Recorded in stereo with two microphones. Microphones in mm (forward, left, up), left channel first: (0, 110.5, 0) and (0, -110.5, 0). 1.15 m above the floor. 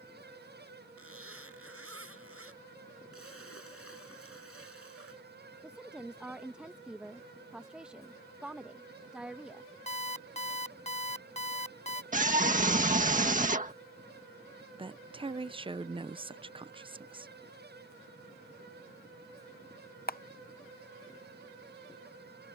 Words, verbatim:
The symptoms are intense fever, prostration, vomiting, diarrhea. But Terry showed no such consciousness.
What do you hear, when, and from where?
1.0 s a zipper: 85° right
3.1 s a splash: 85° left
5.6 s a woman speaking: 5° right (ahead or behind)
9.9 s an alarm clock: 30° left (ahead or behind)
12.1 s a scream: 35° right (ahead or behind)
14.8 s a woman speaking: 25° right (ahead or behind)
20.1 s a camera shutter: 40° left (ahead or behind)